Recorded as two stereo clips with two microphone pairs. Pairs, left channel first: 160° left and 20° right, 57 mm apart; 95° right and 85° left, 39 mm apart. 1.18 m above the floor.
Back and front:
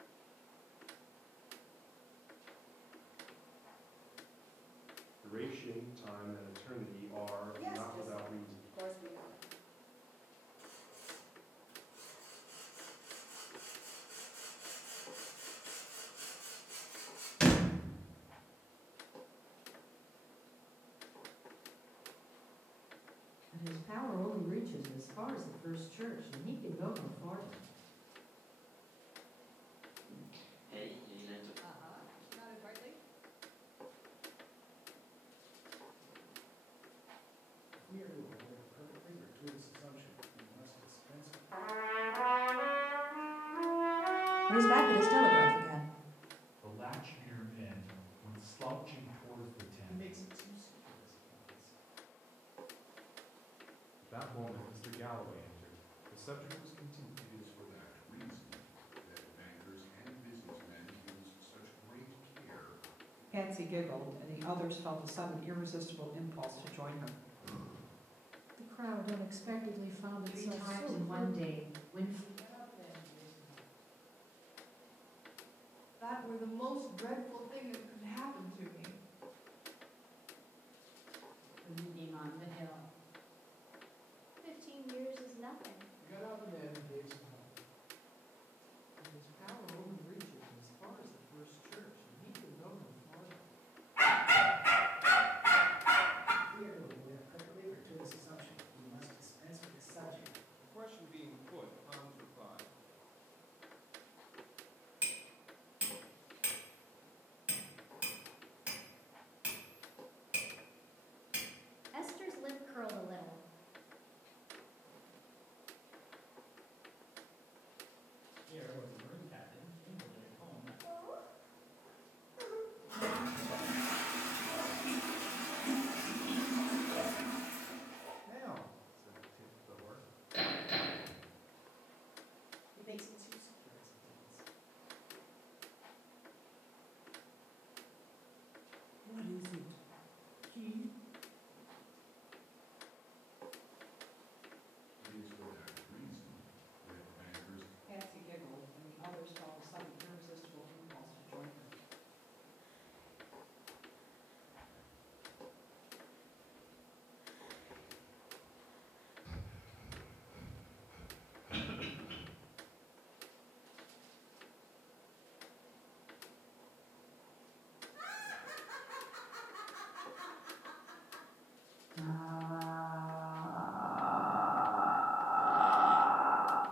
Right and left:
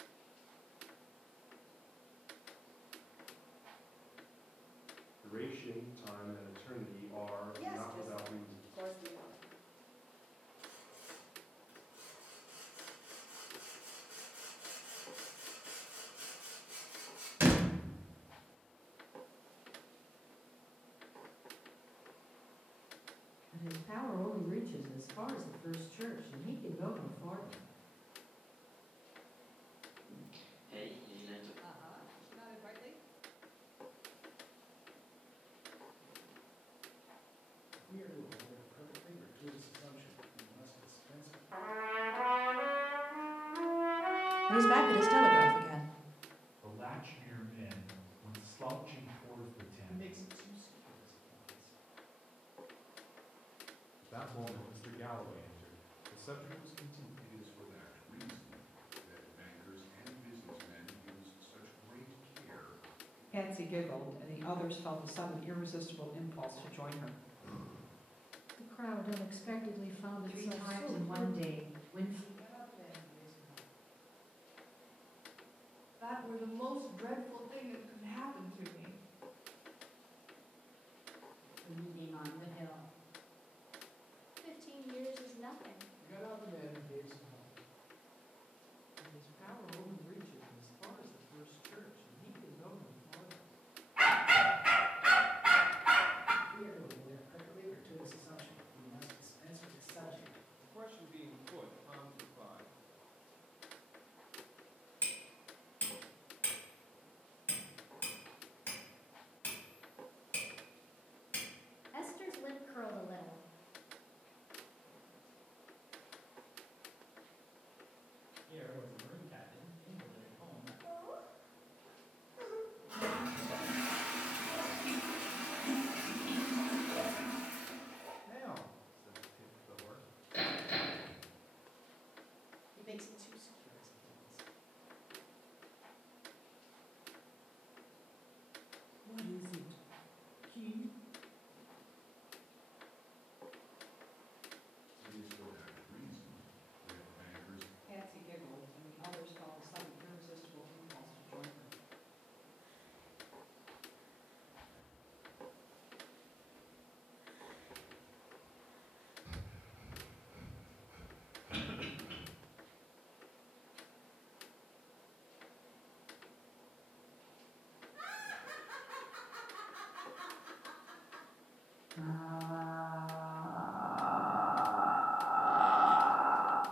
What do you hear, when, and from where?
5.2 s a man speaking: 90° right, 0.8 m
7.6 s a woman speaking: 20° left, 0.9 m
10.6 s sawing: 110° left, 2.0 m
17.4 s a door slam: 80° left, 0.5 m
23.5 s a woman speaking: 95° right, 1.3 m
30.1 s singing: 35° left, 1.1 m
31.6 s a woman speaking: 15° left, 0.5 m
37.8 s a man speaking: 75° right, 1.1 m
41.5 s a trumpet: 90° left, 1.2 m
44.5 s a woman speaking: 5° right, 0.5 m
46.6 s a man speaking: 60° left, 1.9 m
49.9 s a man speaking: 50° left, 2.0 m
54.0 s a man speaking: 130° right, 0.6 m
57.2 s a man speaking: 110° left, 1.6 m
63.3 s a woman speaking: 65° right, 0.7 m
67.2 s breathing: 100° right, 1.3 m
68.6 s a woman speaking: 50° right, 0.6 m
70.3 s a woman speaking: 50° left, 1.9 m
72.3 s a man speaking: 170° right, 0.6 m
76.0 s a woman speaking: 90° left, 1.8 m
81.6 s a woman speaking: 90° right, 1.1 m
84.4 s a woman speaking: 40° right, 0.6 m
86.0 s a man speaking: 130° right, 1.2 m
89.0 s a woman speaking: 145° right, 0.8 m
94.0 s a dog barking: 130° left, 1.1 m
96.4 s a man speaking: 55° right, 1.2 m
100.6 s a man speaking: 50° left, 0.6 m
105.0 s hammering: 85° right, 1.6 m
111.9 s a woman speaking: 100° right, 0.6 m
118.5 s a man speaking: 50° left, 1.7 m
120.8 s laughter: 55° left, 1.8 m
122.9 s a toilet flushing: 125° left, 1.3 m
128.3 s a man speaking: 60° right, 0.5 m
130.3 s hammering: 130° right, 1.3 m
132.8 s a man speaking: 175° right, 0.7 m
139.1 s a woman speaking: 70° right, 0.6 m
145.0 s a man speaking: 100° left, 1.8 m
147.9 s a woman speaking: 140° right, 0.7 m
152.6 s whispering: 90° left, 1.0 m
159.2 s breathing: 90° left, 0.6 m
161.5 s a cough: 95° left, 0.8 m
167.9 s laughter: 115° left, 1.6 m
172.0 s frying: 20° left, 0.7 m